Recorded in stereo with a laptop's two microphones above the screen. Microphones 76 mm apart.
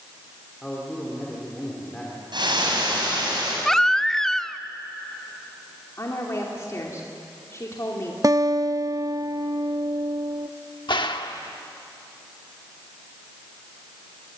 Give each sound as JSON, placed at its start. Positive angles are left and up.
{"t": 0.6, "sound": "a man speaking", "side_deg": 10, "distance_m": 3.5}
{"t": 2.3, "sound": "frying", "side_deg": -70, "distance_m": 7.0}
{"t": 3.6, "sound": "a baby crying", "side_deg": 5, "distance_m": 0.7}
{"t": 6.0, "sound": "a woman speaking", "side_deg": 40, "distance_m": 2.5}
{"t": 8.2, "sound": "a guitar", "side_deg": -45, "distance_m": 0.7}
{"t": 10.9, "sound": "a gunshot", "side_deg": 80, "distance_m": 1.2}